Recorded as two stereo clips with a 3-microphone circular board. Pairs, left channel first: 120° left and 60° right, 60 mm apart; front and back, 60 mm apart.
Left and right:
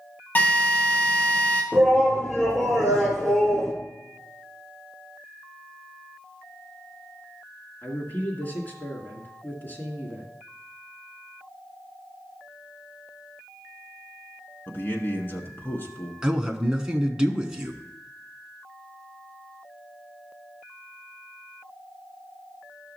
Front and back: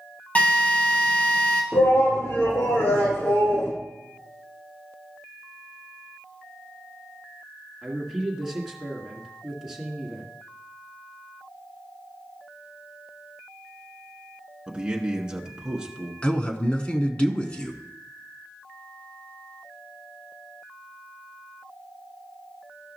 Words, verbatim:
I repeated this experiment with the same event. But the Indians at the post will... I will have nothing to do with you.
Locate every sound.
0.3 s a drill: 65° left, 1.9 m
1.7 s a shout: 40° left, 3 m
7.8 s a man speaking: 105° left, 2 m
14.7 s a man speaking: 120° left, 1.4 m
16.2 s a man speaking: 10° right, 1.1 m